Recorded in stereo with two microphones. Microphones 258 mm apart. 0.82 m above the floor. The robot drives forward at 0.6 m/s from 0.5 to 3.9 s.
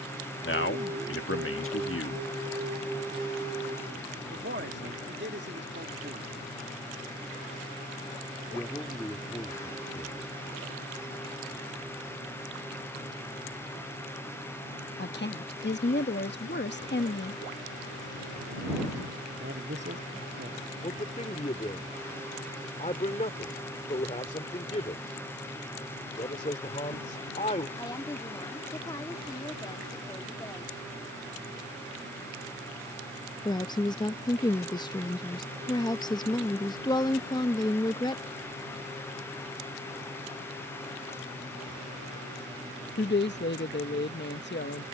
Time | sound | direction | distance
0.4 | a man speaking | 50° left (ahead or behind) | ?
4.3 | a man speaking | 45° right (ahead or behind) | ?
8.5 | a man speaking | 15° left (ahead or behind) | ?
15.0 | a woman speaking | 40° left (ahead or behind) | ?
19.4 | a man speaking | 45° right (ahead or behind) | ?
20.8 | a man speaking | 25° left (ahead or behind) | ?
27.8 | a woman speaking | 15° left (ahead or behind) | ?
33.5 | a woman speaking | 15° left (ahead or behind) | ?
43.0 | a woman speaking | 45° left (ahead or behind) | ?